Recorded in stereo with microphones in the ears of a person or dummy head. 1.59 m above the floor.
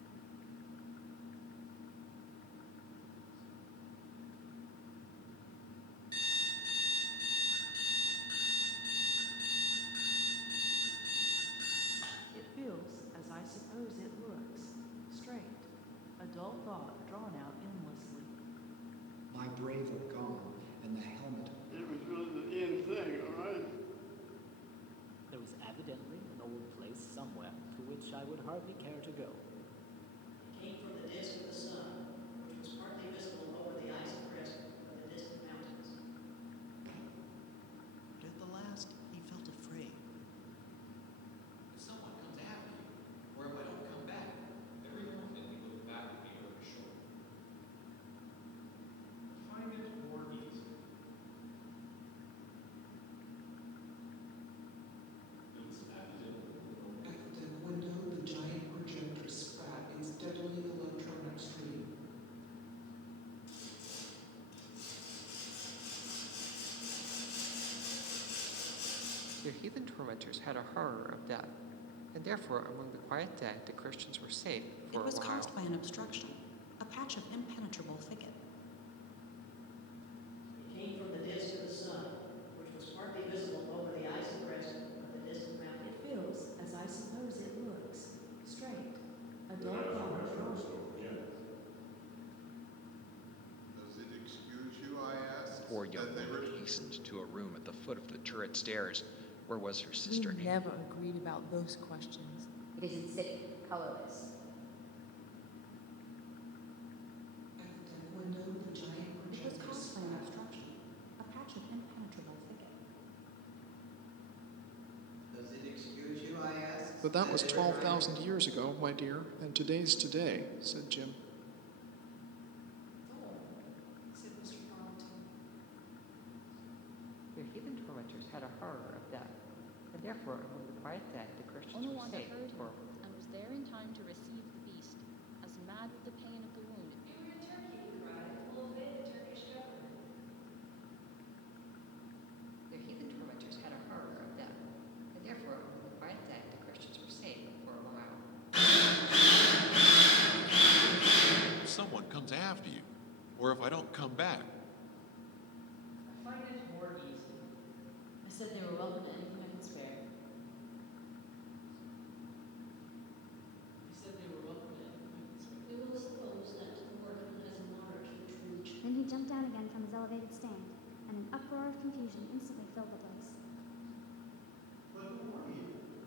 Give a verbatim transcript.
It feels, as I suppose it looks, straight, a dull thought drawn out endlessly. My brave are gone, and the helmet. It was really the end thing, all right? There was evidently an old place somewhere to which I would hardly care to go. It came from the disk of the sun, which was partly visible over the ice crest of the distant mountains. But at the last, he felt afraid. If someone comes after you, or if I don't come back, every morning he looked back at me over his shoulder. Find it more easy. At the window, the giant projector spat a steadily electronic stream. The heathen tormentors had a horror of death, and therefore among the quiet dead the Christians were safe for a while. It was caused by an obstruction, a patch of impenetrable thicket. It came from the disk of the sun, which was partly visible over the ice crest of the distant mountain. It feels, as I suppose it looks, straight, a dull thought. Does it excuse you, I asked? Poor young woman hastened to a room at the foot of the turret stairs, where was her sister. We never agreed about those questions. It is insipid, colorless. At the window, the giant projector. It was caused by an obstruction, a patch of impenetrable thicket. Does it excuse you, I asked? But that was twelve thousand years ago, my dear, and today's today, said Jim. Oh, said Mister Carlton. The heathen tormentors had a horror of death, and therefore among the quiet dead the Christians were safe for. And was there in time to receive the beast, as mad with the pain of the wound. We were in Turkey, he cried, will obey the Turkish government. The heathen tormentors had a horror of death, and therefore among the quiet dead the Christians were safe for a while. If someone comes after you, or if I don't come back. I find it more easy. I said they were welcome to anything I can spare. I said they were welcome to anything I can spare. We will suppose that the workman has a moderate which reach. Then he jumped down again from his elevated stand, and an uproar of confusion instantly filled the place. But who are you?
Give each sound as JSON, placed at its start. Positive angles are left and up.
{"t": 6.1, "sound": "an alarm clock", "side_deg": 20, "distance_m": 4.5}
{"t": 12.3, "sound": "a woman speaking", "side_deg": -5, "distance_m": 0.9}
{"t": 19.3, "sound": "a man speaking", "side_deg": -50, "distance_m": 1.7}
{"t": 21.7, "sound": "a man speaking", "side_deg": 0, "distance_m": 1.0}
{"t": 25.3, "sound": "a man speaking", "side_deg": -10, "distance_m": 1.0}
{"t": 30.4, "sound": "a man speaking", "side_deg": 80, "distance_m": 4.5}
{"t": 36.9, "sound": "a thud", "side_deg": -75, "distance_m": 5.0}
{"t": 38.2, "sound": "a man speaking", "side_deg": 75, "distance_m": 1.0}
{"t": 41.7, "sound": "a man speaking", "side_deg": 85, "distance_m": 4.0}
{"t": 44.8, "sound": "a man speaking", "side_deg": 50, "distance_m": 6.0}
{"t": 49.3, "sound": "a man speaking", "side_deg": 55, "distance_m": 3.5}
{"t": 55.5, "sound": "a man speaking", "side_deg": 75, "distance_m": 4.0}
{"t": 57.0, "sound": "a woman speaking", "side_deg": -25, "distance_m": 6.0}
{"t": 63.5, "sound": "sawing", "side_deg": 55, "distance_m": 6.0}
{"t": 69.4, "sound": "a man speaking", "side_deg": -60, "distance_m": 0.7}
{"t": 74.9, "sound": "a woman speaking", "side_deg": 80, "distance_m": 1.2}
{"t": 80.6, "sound": "a man speaking", "side_deg": 50, "distance_m": 5.0}
{"t": 85.8, "sound": "a woman speaking", "side_deg": -20, "distance_m": 1.7}
{"t": 89.6, "sound": "a man speaking", "side_deg": -20, "distance_m": 5.5}
{"t": 93.8, "sound": "a man speaking", "side_deg": -80, "distance_m": 2.5}
{"t": 95.5, "sound": "a man speaking", "side_deg": 10, "distance_m": 0.5}
{"t": 100.0, "sound": "a woman speaking", "side_deg": 55, "distance_m": 0.6}
{"t": 102.8, "sound": "a woman speaking", "side_deg": -20, "distance_m": 1.1}
{"t": 107.6, "sound": "a woman speaking", "side_deg": -20, "distance_m": 6.5}
{"t": 109.3, "sound": "a woman speaking", "side_deg": -65, "distance_m": 1.0}
{"t": 115.3, "sound": "a man speaking", "side_deg": -85, "distance_m": 5.0}
{"t": 117.0, "sound": "a woman speaking", "side_deg": -50, "distance_m": 0.7}
{"t": 123.1, "sound": "a woman speaking", "side_deg": 60, "distance_m": 4.0}
{"t": 127.4, "sound": "a man speaking", "side_deg": 10, "distance_m": 0.8}
{"t": 131.7, "sound": "a woman speaking", "side_deg": -15, "distance_m": 0.7}
{"t": 137.1, "sound": "a woman speaking", "side_deg": -65, "distance_m": 6.5}
{"t": 142.7, "sound": "a man speaking", "side_deg": -55, "distance_m": 2.5}
{"t": 148.5, "sound": "a drill", "side_deg": 30, "distance_m": 3.5}
{"t": 151.6, "sound": "a man speaking", "side_deg": 75, "distance_m": 0.6}
{"t": 156.1, "sound": "a man speaking", "side_deg": -15, "distance_m": 7.0}
{"t": 158.2, "sound": "a woman speaking", "side_deg": 30, "distance_m": 1.8}
{"t": 163.8, "sound": "a woman speaking", "side_deg": -5, "distance_m": 6.0}
{"t": 165.7, "sound": "a woman speaking", "side_deg": -40, "distance_m": 5.5}
{"t": 168.8, "sound": "a woman speaking", "side_deg": 65, "distance_m": 0.6}
{"t": 174.9, "sound": "a man speaking", "side_deg": -70, "distance_m": 4.5}